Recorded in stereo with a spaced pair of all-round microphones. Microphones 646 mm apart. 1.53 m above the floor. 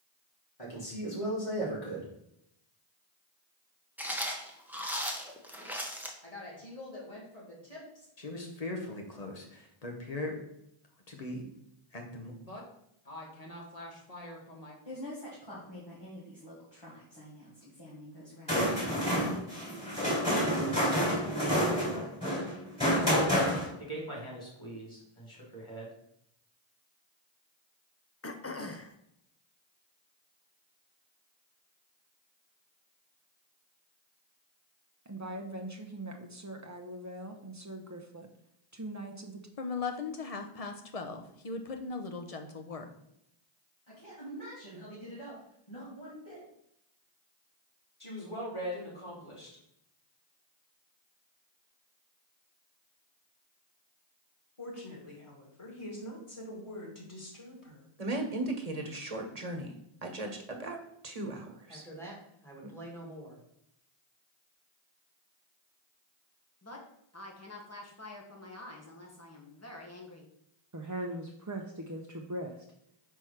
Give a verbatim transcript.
I can see as well as I ever could. I got a tingle that went from the tips. She was fearfully close, but appeared to be at the mo- But I cannot flash fire from my... There's no such clock made by any of these local tribes, I announced, examining those records. I gave my hand a squeeze and shook her head. And by adventure he met with Sir Aglovale and Sir Griflet, two knights of the... T- From eleven to half past twelve, he would put in a little gentle work. I can't imagine how they did it up. Not one bit. She was well read and accomplished. Fortunately, however, he has not said a word to disturb her. The man indicated a short journey. I judged about two hours. After that, I would play no more. But I cannot flash fire from my eyes unless I am very angry. Her hand was pressed against her breast.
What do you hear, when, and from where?
0.6 s a man speaking: 65° left (ahead or behind), 3 m
4.0 s chewing: 5° right (ahead or behind), 1.0 m
6.2 s a woman speaking: 75° left (ahead or behind), 2.5 m
8.2 s a man speaking: 80° left, 1.4 m
12.4 s a woman speaking: 75° left (ahead or behind), 1.8 m
14.8 s a woman speaking: 45° left (ahead or behind), 1.8 m
18.5 s a rattle: 10° left (ahead or behind), 3.5 m
23.8 s a man speaking: 50° left (ahead or behind), 3 m
28.2 s throat clearing: 25° left (ahead or behind), 0.5 m
35.0 s a woman speaking: 30° right (ahead or behind), 0.7 m
39.6 s a woman speaking: 70° left (ahead or behind), 0.9 m
43.9 s a man speaking: 45° left (ahead or behind), 3 m
48.0 s a woman speaking: 50° left (ahead or behind), 3.5 m
54.6 s a woman speaking: 55° left (ahead or behind), 2.5 m
58.0 s a woman speaking: 80° right, 1.2 m
61.7 s a man speaking: 5° left (ahead or behind), 2 m
66.6 s a woman speaking: 25° left (ahead or behind), 1.5 m
70.7 s a woman speaking: 30° right (ahead or behind), 0.6 m